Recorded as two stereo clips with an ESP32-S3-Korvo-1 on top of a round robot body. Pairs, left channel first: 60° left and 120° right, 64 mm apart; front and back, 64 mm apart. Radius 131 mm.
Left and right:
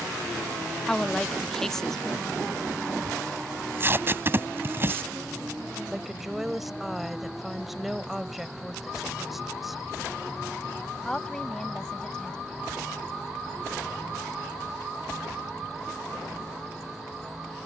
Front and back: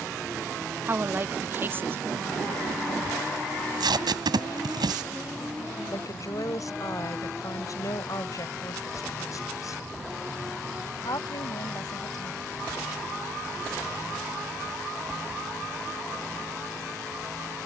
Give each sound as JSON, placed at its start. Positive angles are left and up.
{"t": 0.8, "sound": "a woman speaking", "azimuth_deg": 140}
{"t": 3.5, "sound": "tape being pulled", "azimuth_deg": -175}
{"t": 5.9, "sound": "a woman speaking", "azimuth_deg": -35}
{"t": 11.1, "sound": "a woman speaking", "azimuth_deg": -20}